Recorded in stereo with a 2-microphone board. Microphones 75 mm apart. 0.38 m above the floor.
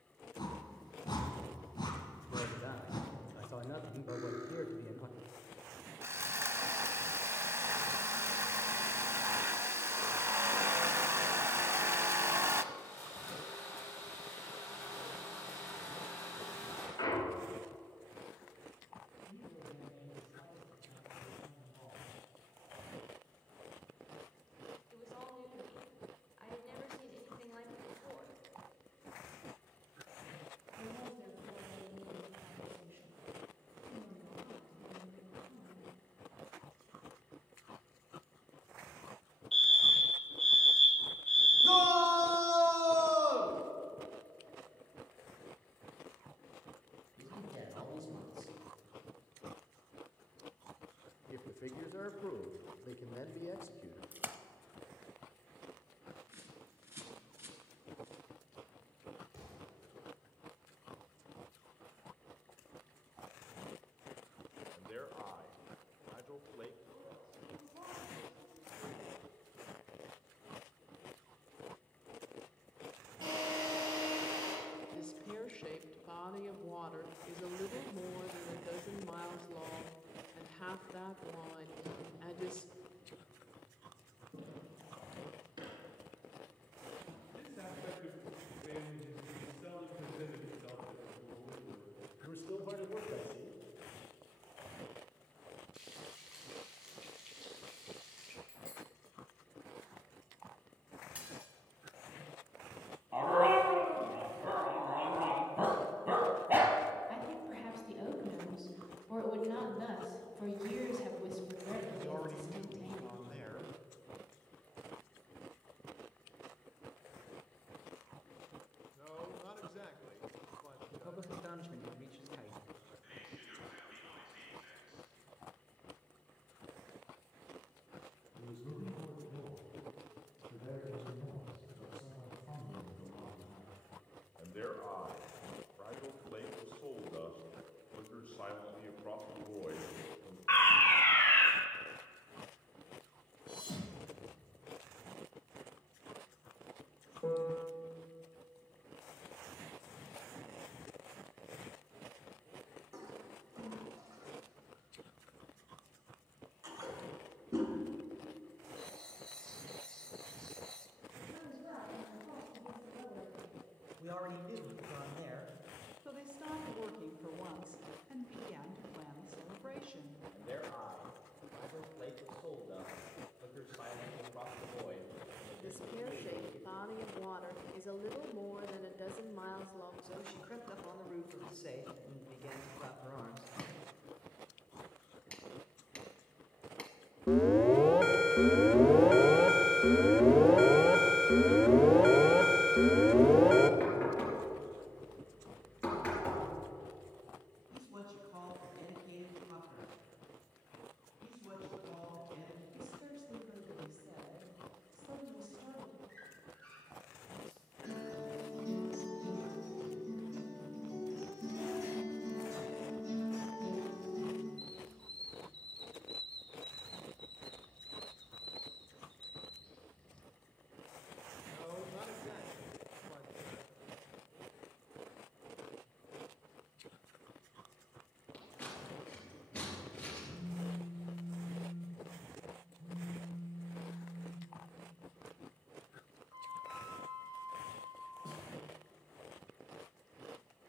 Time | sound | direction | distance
0.4 | a whoosh | 65° left (ahead or behind) | 2.5 m
2.3 | a man speaking | 35° left (ahead or behind) | 1.0 m
4.1 | cutlery clinking | 55° right (ahead or behind) | 3.5 m
6.0 | sawing | 35° right (ahead or behind) | 0.6 m
12.7 | sawing | 25° left (ahead or behind) | 3.5 m
17.0 | a clunk | 55° left (ahead or behind) | 1.2 m
19.3 | a man speaking | 50° left (ahead or behind) | 3.5 m
24.9 | a woman speaking | 5° left (ahead or behind) | 1.8 m
30.7 | a woman speaking | 25° right (ahead or behind) | 2.5 m
33.8 | a woman speaking | 70° right (ahead or behind) | 4.5 m
39.5 | a fire alarm | 5° left (ahead or behind) | 2 m
41.6 | a shout | 35° right (ahead or behind) | 2 m
47.2 | a man speaking | 50° right (ahead or behind) | 3 m
51.3 | a man speaking | 35° left (ahead or behind) | 0.9 m
54.1 | a splash | 25° right (ahead or behind) | 0.6 m
56.3 | a bird | 35° right (ahead or behind) | 1.6 m
59.3 | an explosion | 40° right (ahead or behind) | 6 m
64.7 | a man speaking | 10° right (ahead or behind) | 0.8 m
66.9 | a woman speaking | 65° right (ahead or behind) | 2.5 m
73.2 | a drill | 75° right (ahead or behind) | 5.5 m
74.9 | a woman speaking | 10° left (ahead or behind) | 0.8 m
81.7 | a drawer | 80° right | 3.5 m
87.3 | a man speaking | 10° left (ahead or behind) | 5 m
92.2 | a man speaking | 30° left (ahead or behind) | 1.6 m
95.7 | frying | 5° right (ahead or behind) | 4 m
98.5 | a bicycle bell | 10° right (ahead or behind) | 5 m
101.2 | dishes clattering | 20° right (ahead or behind) | 1.7 m
103.1 | a dog barking | 30° right (ahead or behind) | 2.5 m
107.1 | a woman speaking | 5° right (ahead or behind) | 3.5 m
112.0 | a man speaking | 10° left (ahead or behind) | 1.8 m
119.0 | a man speaking | 5° left (ahead or behind) | 0.9 m
120.9 | a man speaking | 10° right (ahead or behind) | 1.2 m
123.0 | whispering | 10° right (ahead or behind) | 5 m
128.4 | a man speaking | 30° left (ahead or behind) | 3 m
134.4 | a man speaking | 20° left (ahead or behind) | 1.7 m
140.5 | a fire alarm | 35° left (ahead or behind) | 2 m
143.5 | a thud | 80° left | 2.5 m
147.2 | a piano | 30° left (ahead or behind) | 1.2 m
152.9 | a toilet flushing | 45° right (ahead or behind) | 2 m
158.8 | writing | 10° left (ahead or behind) | 1.0 m
161.2 | a woman speaking | 70° right (ahead or behind) | 5.5 m
164.0 | a man speaking | 40° right (ahead or behind) | 1.7 m
166.1 | a woman speaking | 15° right (ahead or behind) | 1.2 m
170.3 | a man speaking | 10° left (ahead or behind) | 1.6 m
175.6 | a woman speaking | 30° left (ahead or behind) | 1.0 m
180.0 | a man speaking | 15° left (ahead or behind) | 1.4 m
183.6 | chopping | 15° left (ahead or behind) | 1.2 m
187.3 | an alarm | 10° left (ahead or behind) | 0.9 m
193.8 | knocking | 20° left (ahead or behind) | 4.5 m
197.7 | a man speaking | 55° right (ahead or behind) | 4 m
201.2 | a man speaking | 10° right (ahead or behind) | 4.5 m
202.7 | a woman speaking | 60° right (ahead or behind) | 2.5 m
206.1 | a squeak | 10° left (ahead or behind) | 4 m
207.8 | a guitar | 45° right (ahead or behind) | 6 m
214.6 | a squeak | 15° left (ahead or behind) | 0.9 m
221.5 | a man speaking | 5° right (ahead or behind) | 0.9 m
228.3 | scissors | 15° left (ahead or behind) | 5 m
230.3 | a phone buzzing | 70° right (ahead or behind) | 5.5 m
236.3 | a flute | 85° right | 1.7 m
238.2 | a snare drum | 65° right (ahead or behind) | 3.5 m